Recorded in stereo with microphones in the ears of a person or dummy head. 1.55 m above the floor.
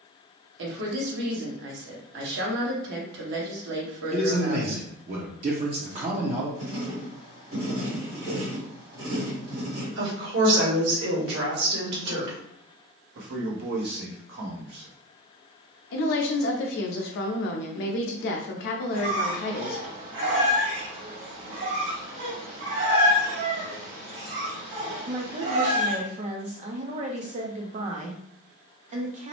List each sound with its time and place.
0.6 s a woman speaking: 75° right (ahead or behind), 1.0 m
4.1 s a man speaking: 40° right (ahead or behind), 0.5 m
6.6 s writing: 75° right (ahead or behind), 1.4 m
10.0 s a woman speaking: 65° right (ahead or behind), 1.2 m
13.2 s a man speaking: 60° right (ahead or behind), 0.7 m
15.9 s a woman speaking: 70° left (ahead or behind), 0.5 m
18.9 s a squeak: 65° right (ahead or behind), 1.1 m
25.1 s a woman speaking: 40° right (ahead or behind), 0.5 m